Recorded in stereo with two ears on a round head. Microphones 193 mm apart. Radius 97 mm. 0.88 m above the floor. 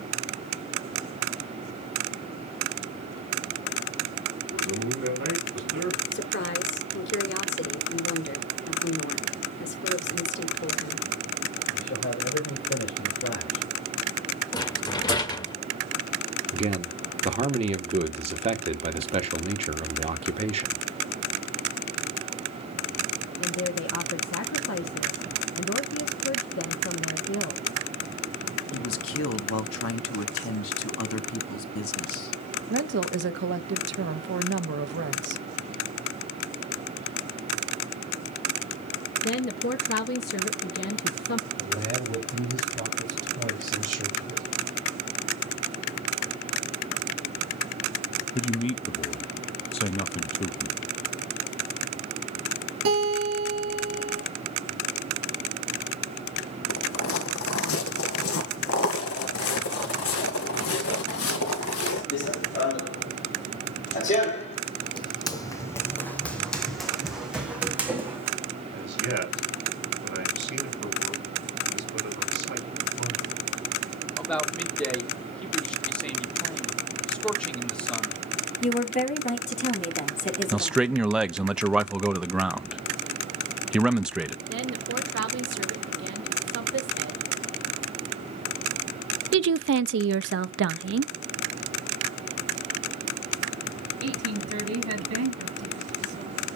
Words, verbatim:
Move that night, was there? Surprise, and curiosity, and wonder, nothing more, as Philip's instinct told him. We shall have everything finished in a flash. Again, the harmony of goods is affected by the special nature of the occupation. And there they offered sacrifices, and Orpheus purged them from their guilt. He was killed while trying to attend to other people's business. Rental is a collective term for a number of rents. Then the poor traveling servant began to thump. The lad looked in his pockets twice in search of it. Could you meet the boy? Say nothing to him. Acción. As yet, what I have seen of her work is but of unsightly wonder. About midday, he reached a sandy plain, scorching in the sun. You were very right to tell me then, said Isabel. Now straighten your legs and let your rifle go to the ground. He remonstrated. Then the poor traveling servant began to thump his head. Did you fancy yourself dying? eighteen thirty had bankrupted.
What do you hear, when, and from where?
4.5 s a man speaking: 60° right (ahead or behind), 6.5 m
6.1 s a woman speaking: 50° left (ahead or behind), 2 m
11.7 s a man speaking: 60° left (ahead or behind), 3 m
14.5 s a rattle: 20° left (ahead or behind), 1.6 m
16.5 s a man speaking: 30° right (ahead or behind), 1.1 m
23.4 s a woman speaking: 65° left (ahead or behind), 1.3 m
28.7 s a man speaking: 70° left (ahead or behind), 1.2 m
32.7 s a woman speaking: 55° right (ahead or behind), 1.1 m
39.2 s a woman speaking: 45° left (ahead or behind), 0.8 m
41.6 s a man speaking: 40° right (ahead or behind), 3.5 m
48.4 s a man speaking: 30° left (ahead or behind), 0.6 m
52.9 s a guitar: 85° right, 7 m
56.7 s footsteps: 70° left (ahead or behind), 2 m; by 62.0 s 75° left (ahead or behind), 5.5 m
62.1 s running footsteps: 60° left (ahead or behind), 2.5 m; by 68.4 s 10° right (ahead or behind), 3.5 m
68.7 s a man speaking: 55° right (ahead or behind), 5 m
74.2 s a man speaking: 5° left (ahead or behind), 1.9 m
78.6 s a woman speaking: 35° left (ahead or behind), 2.5 m
80.5 s a man speaking: 5° right (ahead or behind), 0.5 m
84.5 s a woman speaking: 55° right (ahead or behind), 1.7 m
89.3 s a woman speaking: 55° right (ahead or behind), 0.5 m
94.0 s a woman speaking: 85° right, 7.5 m